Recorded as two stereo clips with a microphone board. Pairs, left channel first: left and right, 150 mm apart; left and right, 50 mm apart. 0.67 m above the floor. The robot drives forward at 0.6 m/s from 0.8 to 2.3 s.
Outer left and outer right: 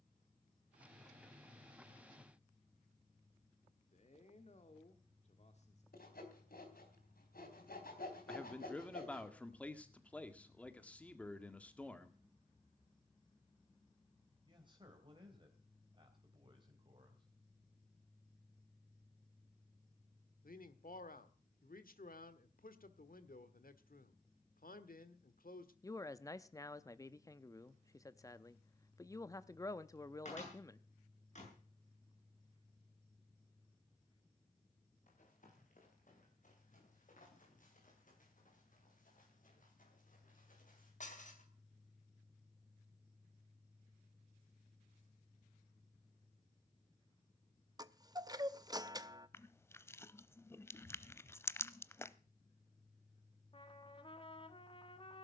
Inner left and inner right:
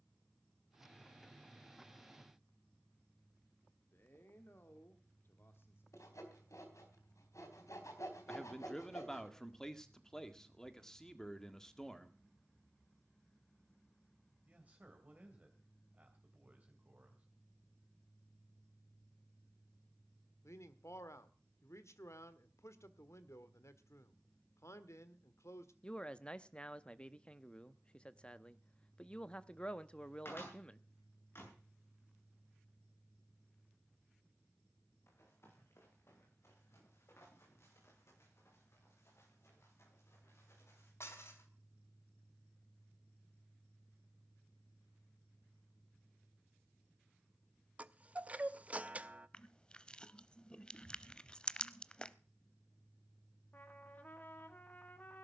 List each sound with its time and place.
3.9 s a man speaking: 50° left (ahead or behind), 1.6 m
5.9 s sawing: 85° left, 3.5 m
8.3 s a man speaking: 10° left (ahead or behind), 1.8 m
14.5 s a man speaking: 30° right (ahead or behind), 3 m
20.4 s a man speaking: 70° left (ahead or behind), 1.5 m
25.8 s a man speaking: 20° left (ahead or behind), 0.8 m
30.2 s a cupboard door: 50° left (ahead or behind), 8 m
35.1 s running footsteps: 60° left (ahead or behind), 7.5 m; by 40.9 s 65° left (ahead or behind), 12.5 m
41.0 s dishes clattering: 60° left (ahead or behind), 3 m
47.8 s a chime: 25° right (ahead or behind), 0.6 m
49.3 s crushing: 15° left (ahead or behind), 0.6 m
53.5 s a trumpet: 35° left (ahead or behind), 1.4 m